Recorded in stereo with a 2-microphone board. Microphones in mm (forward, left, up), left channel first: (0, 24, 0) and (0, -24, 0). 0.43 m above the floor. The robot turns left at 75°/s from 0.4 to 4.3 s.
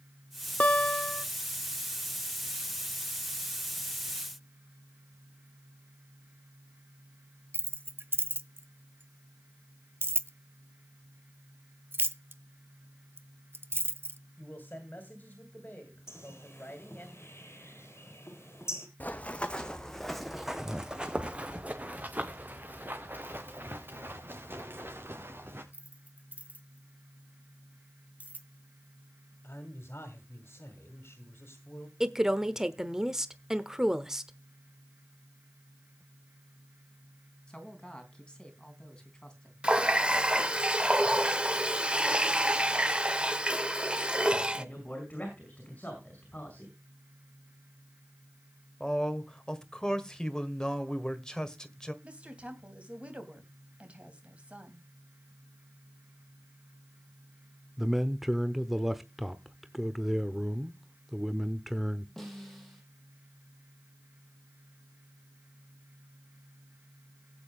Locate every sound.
0.6 s a guitar: 50° left, 1.2 m; by 1.2 s 5° left, 1.2 m
7.5 s keys jangling: 50° right (ahead or behind), 0.7 m
14.4 s a man speaking: 45° left (ahead or behind), 3 m
16.1 s a bird: 65° left (ahead or behind), 2 m
19.0 s running footsteps: 30° left (ahead or behind), 1.2 m; by 25.6 s 60° right (ahead or behind), 3.5 m
25.7 s keys jangling: 35° right (ahead or behind), 1.7 m
29.4 s a man speaking: 55° left (ahead or behind), 2.0 m
32.0 s a woman speaking: 5° right (ahead or behind), 1.0 m
37.5 s a man speaking: 20° left (ahead or behind), 3 m
39.6 s a running tap: 20° right (ahead or behind), 0.8 m
44.5 s a man speaking: 35° left (ahead or behind), 4.5 m
48.8 s a man speaking: 15° left (ahead or behind), 1.6 m
52.0 s a woman speaking: 25° right (ahead or behind), 3 m
57.8 s a man speaking: 5° right (ahead or behind), 0.8 m
62.2 s a snare drum: 5° left (ahead or behind), 4.5 m